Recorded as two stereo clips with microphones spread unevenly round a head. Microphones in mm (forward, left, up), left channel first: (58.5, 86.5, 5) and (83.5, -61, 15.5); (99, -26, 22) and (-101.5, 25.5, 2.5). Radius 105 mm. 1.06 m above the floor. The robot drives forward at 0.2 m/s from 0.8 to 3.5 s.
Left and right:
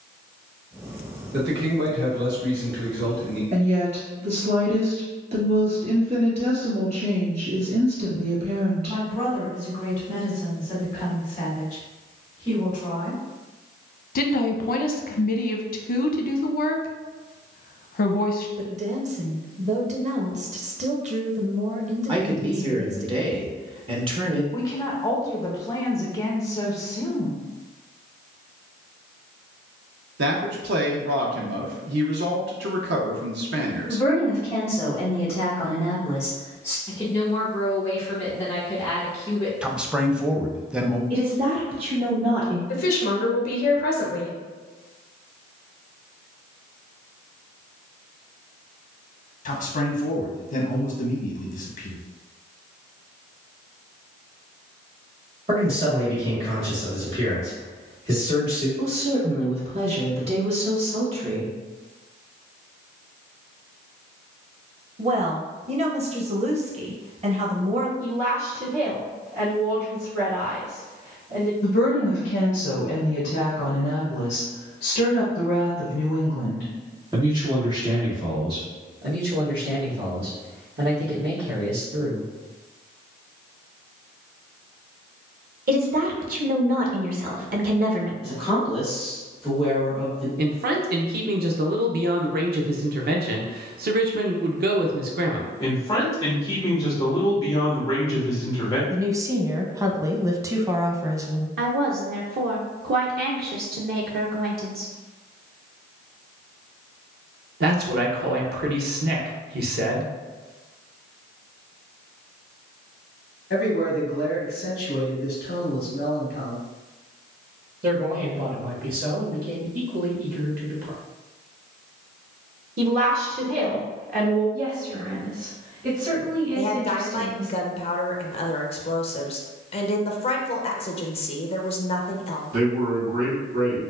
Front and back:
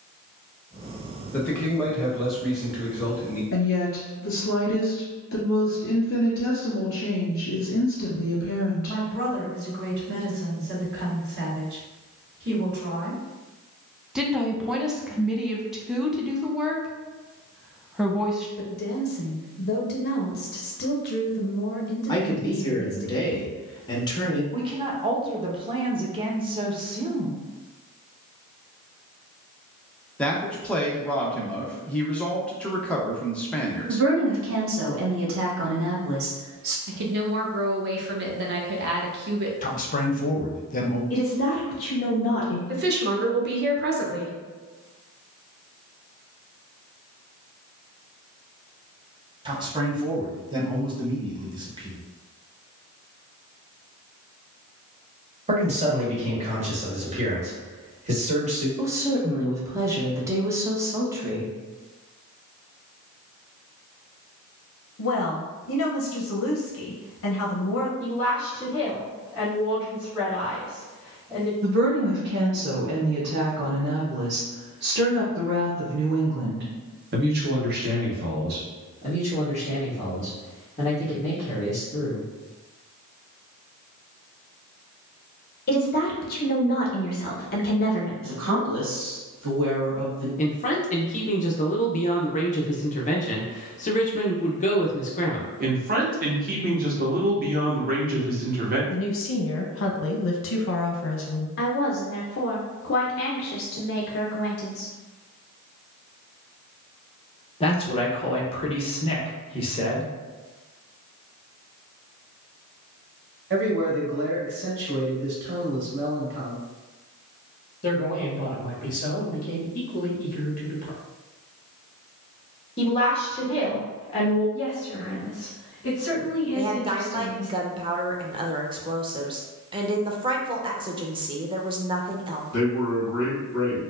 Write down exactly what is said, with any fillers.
That the king might have less reason to exult in the... And yet the slightest, the most infinitesimal change is instantly apparent. "My brother is a great medicine," said the cunning savage. "He will try?" "Didn't I appoint us a committee of two to do the work?" Her voice... But dancing, though denounced, still drew the more indignant... "I could be here in the day, and turn it..." "We cannot alter the plans again so soon." That which play had robbed him of, he resolved to recover from the Spaniards. The burning of Canso and the attack on Annapolis... I could no more grow away from it than I could add a cubit. Tom sprang forward. Then a moment... "It is that which you know not. The fishmonger will be here presently." Tom sprang forward, then almost immediately disappeared. Perkins suddenly became conscious of his appearance. His serge suit... "Oh, certainly, with pleasure. The day was so sultry." "Well, you know Mister Zaluski, and how the more..." He lashed his tail and rolled his red eyes. And it... The burning of Canso and the attack on Annapolis stirred up the wrath of New England. A mutual understanding follows. A mutual understanding follows, and I think it may carry us through. It is that which you know not in yourself, and can never know." His accomplice, the wearer of the... In front, and keeping just a little beyond range of his intervention, Sir Richmond would go with Miss Graham. In front, and keeping just a little beyond range of his intervention... The new senior, Huntley, lived too far off for his wound. "I was, therefore, quite anxious to make her acquaintance." "That's what I call a pretty snick," he said. Everywhere the glare accentuated this toneless melancholy. Sir Gawain thought it might be so, and became equally eager to depart. He lashed his tail and rolled... "Yes, Your Highness. It certainly is interesting." They had dynamite, gunpowder, and other explosives, and in the frightful exigency there was nothing else. They were a great raid.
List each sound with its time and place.
1.3 s a man speaking: 95° right, 1.2 m; by 3.4 s 115° right, 1.3 m
3.5 s a woman speaking: 40° right, 1.8 m
8.9 s a woman speaking: 170° left, 1.9 m
14.2 s a woman speaking: 80° left, 0.6 m
18.6 s a woman speaking: 50° right, 0.8 m
22.1 s a man speaking: 75° right, 0.8 m
24.5 s a woman speaking: 140° left, 0.6 m
30.2 s a man speaking: 100° right, 0.6 m
33.9 s a woman speaking: 175° left, 0.8 m
36.9 s a woman speaking: 170° left, 0.8 m
39.6 s a man speaking: 5° left, 0.6 m
41.1 s a woman speaking: 40° right, 1.9 m
42.7 s a woman speaking: 130° left, 0.7 m
49.5 s a man speaking: 105° left, 0.9 m
55.5 s a man speaking: 140° right, 1.2 m
58.8 s a woman speaking: 125° right, 0.8 m
65.0 s a woman speaking: 35° right, 0.7 m
68.0 s a woman speaking: 110° right, 1.2 m
71.6 s a woman speaking: 125° left, 0.7 m
77.1 s a man speaking: 150° right, 1.0 m
79.0 s a man speaking: 85° right, 1.3 m
85.7 s a woman speaking: 60° right, 0.9 m
88.2 s a woman speaking: 175° right, 1.4 m
90.4 s a man speaking: 70° right, 0.5 m
95.6 s a man speaking: 160° left, 0.9 m
98.9 s a woman speaking: 10° right, 0.7 m
101.6 s a woman speaking: 60° right, 0.5 m
107.6 s a man speaking: 80° right, 0.8 m
113.5 s a man speaking: 125° left, 1.6 m
117.8 s a man speaking: 65° right, 1.3 m
122.8 s a woman speaking: 75° right, 0.9 m
124.5 s a woman speaking: 50° right, 1.6 m
126.5 s a woman speaking: 115° left, 0.5 m
132.5 s a man speaking: 60° right, 1.8 m